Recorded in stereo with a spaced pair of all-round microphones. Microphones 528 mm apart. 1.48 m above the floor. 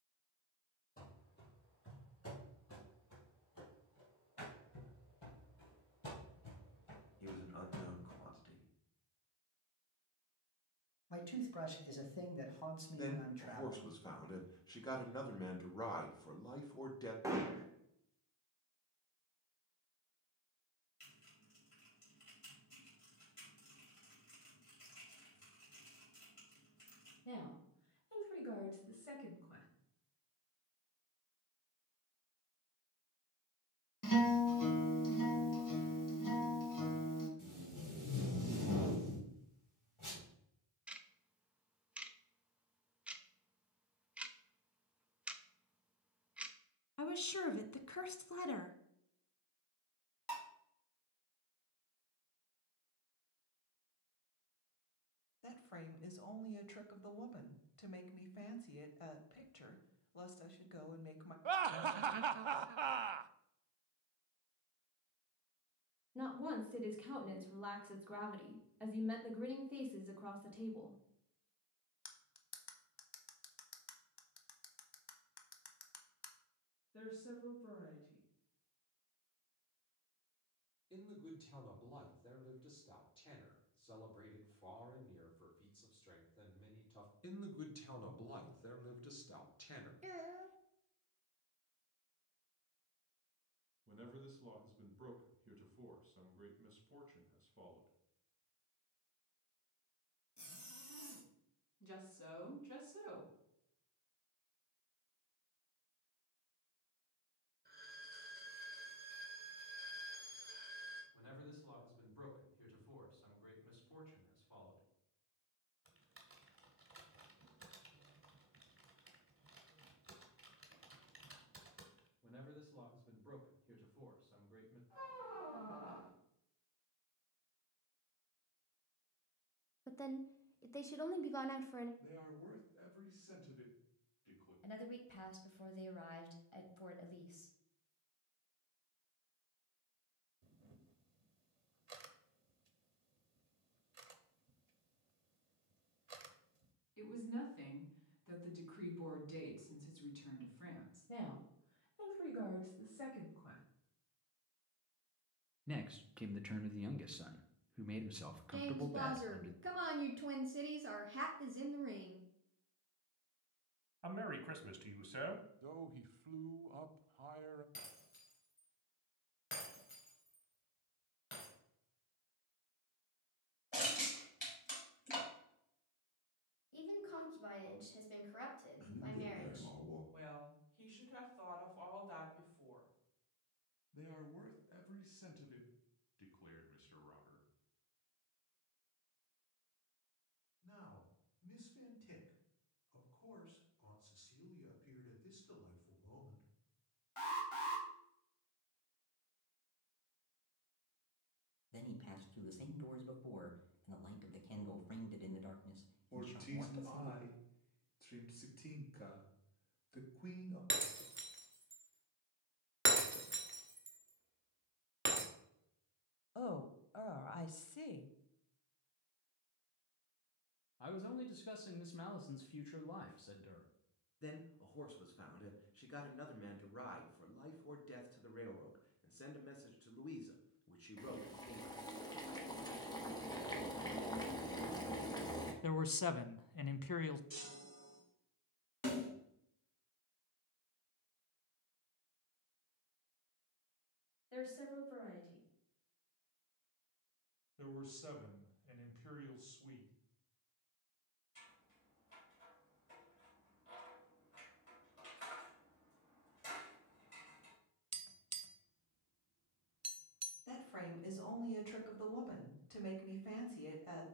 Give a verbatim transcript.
He was an unknown quantity. My toothbrush is a thing that haunts me when I'm Then a traveling. horse was found, and she got another man to ride for life or death. Now, in regard to the second question, I was sure of it, the cursed letter. That frame is only a trick of the woman to make me fancy it a picture, lest I should go and make my. Not once did his countenance relax its gravity as he met the grinning faces across the table. There are several varieties. In the good town of Blythe there lived a stout tanner, celebrated far and near for feats of strength and many tough. In the good town of Blythe there lived a stout tanner. Whenever this law has been broken heretofore, some great misfortune has followed. Just so, just so. Whenever this law has been broken heretofore, some great misfortune has followed. Whenever this law has been broken heretofore, some great mis- But then, if they should only be gone out for an... They are worth every cent of it. Another week passed before they arrived at Fort Elise. It was nothing that the decree bore date since his return to France. Now, in regard to the second question. Next came the turn of the youngest son, who made himself a comfortable bed under... Come on, you Twin Cities, our hat is in the ring. A Merry Christmas to you, sir. Though he flew up higher... Even concubinage has been corrupted by marriage. Well, he should have thought of all that before. They are worth every cent of it, declared Mister Robert. Now, Miss Van Tyck. Of course, Aunt Cecilia appeared at this delightful moment. Then he passed through the same door as before, and the light of the candle framed it in the darkness. Ortiz I, Trimsitinka, the queen of... Oh, er, I see. I was only discussing Miss Mallison's future life, said Durr. Then a horse was found, and she got another man to ride for life or death to the railroad and send a message to Louisa, which she wrote. There were seven, an imperial... There are several varieties. There were seven, an imperial suite. That frame is only a trick of the woman to make me fancy it a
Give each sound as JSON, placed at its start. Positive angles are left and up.
{"t": 1.0, "sound": "running footsteps", "side_deg": 15, "distance_m": 3.0}
{"t": 7.2, "sound": "a man speaking", "side_deg": 65, "distance_m": 1.9}
{"t": 11.1, "sound": "a man speaking", "side_deg": 50, "distance_m": 1.6}
{"t": 13.0, "sound": "a man speaking", "side_deg": 5, "distance_m": 1.2}
{"t": 17.2, "sound": "hammering", "side_deg": -5, "distance_m": 1.3}
{"t": 21.0, "sound": "typing on a keyboard", "side_deg": 75, "distance_m": 3.5}
{"t": 27.2, "sound": "a woman speaking", "side_deg": 75, "distance_m": 1.9}
{"t": 34.0, "sound": "a guitar", "side_deg": 35, "distance_m": 1.4}
{"t": 37.4, "sound": "tape being pulled", "side_deg": 60, "distance_m": 4.0}
{"t": 40.9, "sound": "ticking", "side_deg": 0, "distance_m": 0.5}
{"t": 47.0, "sound": "a woman speaking", "side_deg": 35, "distance_m": 0.7}
{"t": 50.3, "sound": "dishes clattering", "side_deg": 40, "distance_m": 1.7}
{"t": 55.4, "sound": "a woman speaking", "side_deg": 75, "distance_m": 1.1}
{"t": 61.5, "sound": "laughter", "side_deg": -60, "distance_m": 0.5}
{"t": 66.2, "sound": "a woman speaking", "side_deg": -5, "distance_m": 1.7}
{"t": 72.0, "sound": "cutlery clinking", "side_deg": 50, "distance_m": 0.9}
{"t": 76.9, "sound": "a woman speaking", "side_deg": 30, "distance_m": 2.5}
{"t": 80.9, "sound": "a man speaking", "side_deg": 10, "distance_m": 3.5}
{"t": 87.2, "sound": "a man speaking", "side_deg": 30, "distance_m": 1.5}
{"t": 90.0, "sound": "a child speaking", "side_deg": -15, "distance_m": 0.8}
{"t": 93.9, "sound": "a man speaking", "side_deg": -25, "distance_m": 2.0}
{"t": 100.4, "sound": "a zipper", "side_deg": 50, "distance_m": 1.6}
{"t": 101.8, "sound": "a woman speaking", "side_deg": 35, "distance_m": 3.0}
{"t": 107.7, "sound": "a violin", "side_deg": -15, "distance_m": 1.4}
{"t": 111.1, "sound": "a man speaking", "side_deg": 45, "distance_m": 4.5}
{"t": 115.8, "sound": "typing on a keyboard", "side_deg": -25, "distance_m": 1.6}
{"t": 122.2, "sound": "a man speaking", "side_deg": -5, "distance_m": 2.5}
{"t": 124.9, "sound": "a squeak", "side_deg": 50, "distance_m": 2.5}
{"t": 129.9, "sound": "a woman speaking", "side_deg": 5, "distance_m": 0.9}
{"t": 132.0, "sound": "a man speaking", "side_deg": 60, "distance_m": 3.0}
{"t": 134.6, "sound": "a woman speaking", "side_deg": 60, "distance_m": 1.5}
{"t": 140.4, "sound": "a camera shutter", "side_deg": -75, "distance_m": 0.9}
{"t": 147.0, "sound": "a woman speaking", "side_deg": 35, "distance_m": 3.5}
{"t": 151.1, "sound": "a woman speaking", "side_deg": 75, "distance_m": 1.5}
{"t": 155.7, "sound": "a man speaking", "side_deg": 0, "distance_m": 0.7}
{"t": 158.5, "sound": "a woman speaking", "side_deg": -25, "distance_m": 0.8}
{"t": 164.0, "sound": "a man speaking", "side_deg": -50, "distance_m": 1.1}
{"t": 165.6, "sound": "a man speaking", "side_deg": -65, "distance_m": 0.7}
{"t": 167.8, "sound": "breaking glass", "side_deg": 65, "distance_m": 3.0}
{"t": 173.7, "sound": "crushing", "side_deg": 55, "distance_m": 4.5}
{"t": 176.7, "sound": "a woman speaking", "side_deg": 65, "distance_m": 3.0}
{"t": 178.8, "sound": "a man speaking", "side_deg": 65, "distance_m": 2.5}
{"t": 180.1, "sound": "a woman speaking", "side_deg": 65, "distance_m": 4.0}
{"t": 183.9, "sound": "a man speaking", "side_deg": 50, "distance_m": 1.2}
{"t": 190.6, "sound": "a man speaking", "side_deg": 35, "distance_m": 4.0}
{"t": 197.2, "sound": "an alarm", "side_deg": 65, "distance_m": 2.5}
{"t": 201.7, "sound": "a man speaking", "side_deg": 60, "distance_m": 1.5}
{"t": 206.1, "sound": "a man speaking", "side_deg": 15, "distance_m": 2.5}
{"t": 210.7, "sound": "breaking glass", "side_deg": -20, "distance_m": 1.0}
{"t": 216.3, "sound": "a woman speaking", "side_deg": 65, "distance_m": 0.8}
{"t": 220.8, "sound": "a man speaking", "side_deg": 50, "distance_m": 0.8}
{"t": 224.2, "sound": "a man speaking", "side_deg": 25, "distance_m": 1.1}
{"t": 231.0, "sound": "boiling", "side_deg": 5, "distance_m": 1.1}
{"t": 235.6, "sound": "a man speaking", "side_deg": 40, "distance_m": 0.5}
{"t": 237.3, "sound": "a chime", "side_deg": 55, "distance_m": 4.0}
{"t": 238.8, "sound": "a snare drum", "side_deg": 40, "distance_m": 3.0}
{"t": 244.3, "sound": "a woman speaking", "side_deg": 60, "distance_m": 3.0}
{"t": 247.6, "sound": "a man speaking", "side_deg": 80, "distance_m": 1.9}
{"t": 251.3, "sound": "scissors", "side_deg": 80, "distance_m": 3.5}
{"t": 257.9, "sound": "tapping", "side_deg": -30, "distance_m": 0.6}
{"t": 260.5, "sound": "a woman speaking", "side_deg": 75, "distance_m": 3.0}